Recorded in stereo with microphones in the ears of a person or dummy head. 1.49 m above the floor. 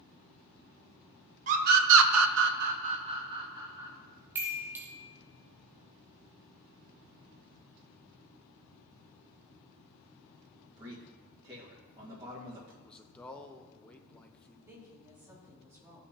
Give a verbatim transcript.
Breathing, Taylor, on the bottom of the... It was a dull, weight-like feeling. Thinking that something was wrong.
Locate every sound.
1.5 s a scream: 40° right (ahead or behind), 1.2 m; by 3.9 s 20° right (ahead or behind), 2.5 m
4.3 s a chime: 15° right (ahead or behind), 0.9 m
10.8 s a man speaking: 20° right (ahead or behind), 1.7 m
12.8 s a man speaking: 10° left (ahead or behind), 0.8 m
14.7 s a woman speaking: 15° right (ahead or behind), 2.5 m